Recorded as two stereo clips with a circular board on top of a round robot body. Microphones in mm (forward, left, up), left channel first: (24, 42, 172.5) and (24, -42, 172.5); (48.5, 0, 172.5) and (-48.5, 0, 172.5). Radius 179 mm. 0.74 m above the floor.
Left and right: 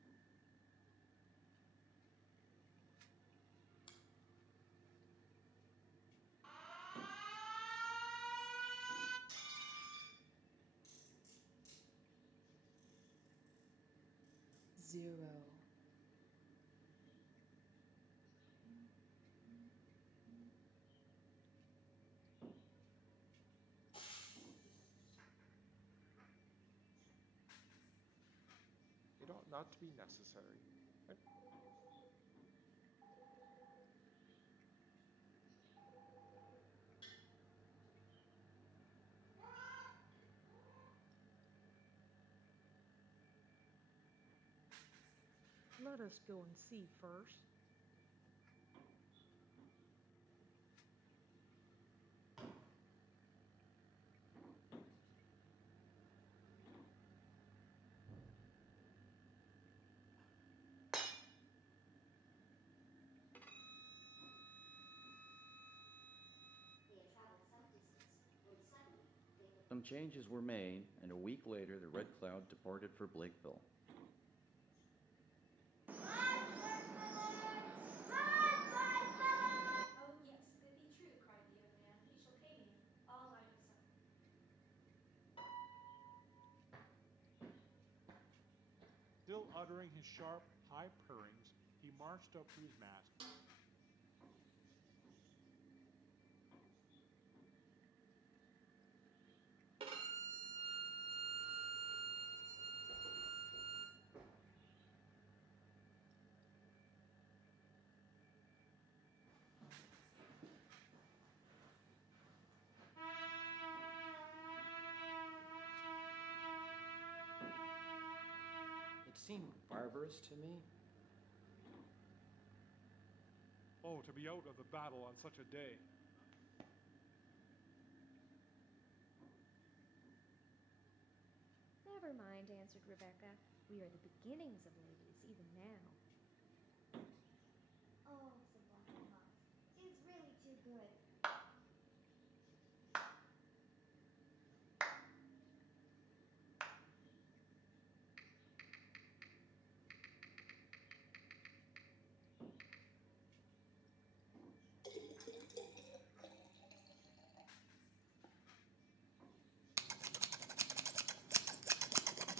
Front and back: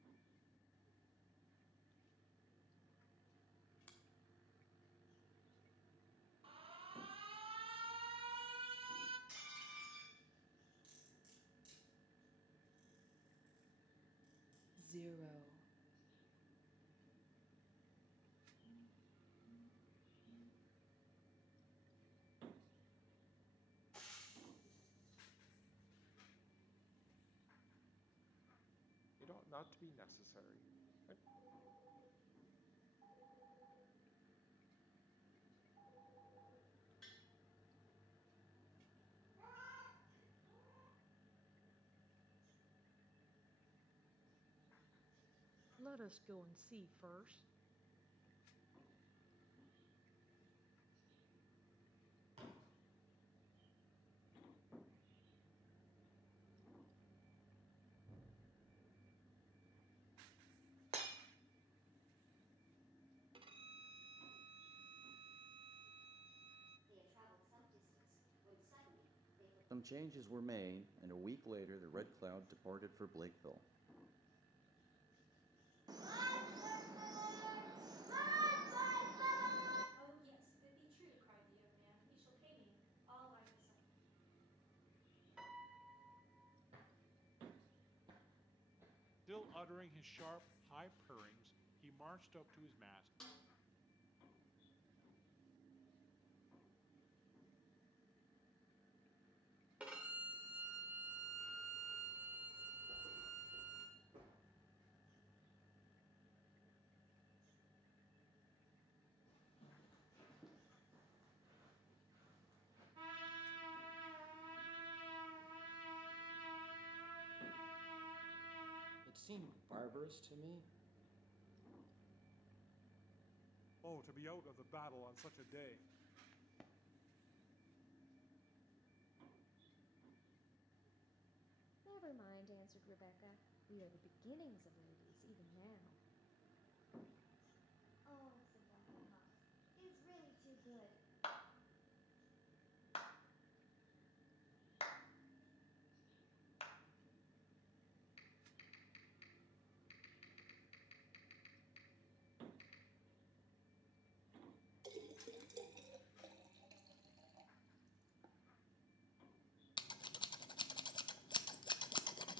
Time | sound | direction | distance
3.9 | a finger snap | 75° left | 1.3 m
6.4 | an alarm | 170° left | 0.9 m
9.3 | dishes clattering | 105° right | 5 m
10.8 | cutlery clinking | 145° left | 4 m
14.8 | a woman speaking | 110° right | 0.9 m
18.6 | a phone buzzing | 85° right | 4.5 m
23.9 | frying | 80° left | 0.9 m
29.2 | a man speaking | 50° right | 0.6 m
31.3 | a phone ringing | 170° right | 6 m
37.0 | tapping | 85° left | 0.5 m
39.4 | a cat meowing | 110° right | 0.9 m
45.8 | a woman speaking | 115° right | 0.5 m
52.4 | a thud | 175° right | 4 m
58.0 | an explosion | 120° right | 2.5 m
60.9 | breaking glass | 175° right | 0.8 m
63.3 | a violin | 160° left | 0.9 m
66.9 | a woman speaking | 135° left | 4 m
69.7 | a man speaking | 155° left | 0.5 m
75.9 | a shout | 155° right | 1.0 m
80.0 | a woman speaking | 165° left | 7 m
85.4 | a piano | 100° left | 1.9 m
86.7 | footsteps | straight behind | 2.5 m
89.3 | a man speaking | 90° right | 0.6 m
93.2 | a snare drum | 85° right | 2.5 m
99.8 | a violin | 100° right | 0.6 m
102.9 | a thud | 165° right | 6 m
109.3 | footsteps | 15° left | 1.5 m
113.0 | a trumpet | 145° left | 7 m
119.0 | a man speaking | 165° right | 0.8 m
123.8 | a man speaking | 35° left | 0.5 m
126.3 | a crack | 85° right | 0.8 m
131.8 | a woman speaking | 20° left | 0.7 m
138.1 | a woman speaking | 60° right | 1.8 m
141.2 | a clap | 10° right | 1.3 m
148.2 | typing on a keyboard | 10° right | 1.8 m
154.8 | a splash | 130° left | 0.8 m
159.8 | scissors | 35° right | 0.6 m